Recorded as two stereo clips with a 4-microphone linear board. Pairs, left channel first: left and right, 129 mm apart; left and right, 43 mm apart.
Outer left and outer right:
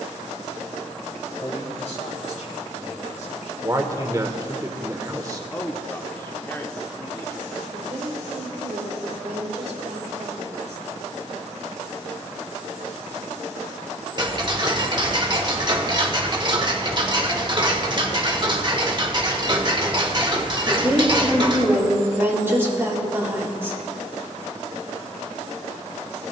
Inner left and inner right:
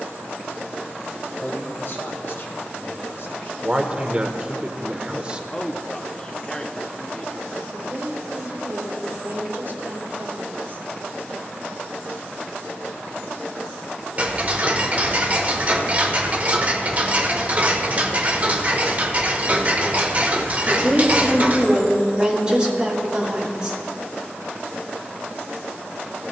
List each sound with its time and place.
1.4 s a man speaking: 55° left (ahead or behind), 2.5 m; by 3.5 s 70° left (ahead or behind), 3.5 m
3.6 s a man speaking: 25° right (ahead or behind), 1.0 m
5.5 s a man speaking: 20° left (ahead or behind), 0.7 m
7.7 s a woman speaking: 55° right (ahead or behind), 3 m
14.2 s ticking: 35° right (ahead or behind), 1.0 m
20.7 s a woman speaking: 20° right (ahead or behind), 3 m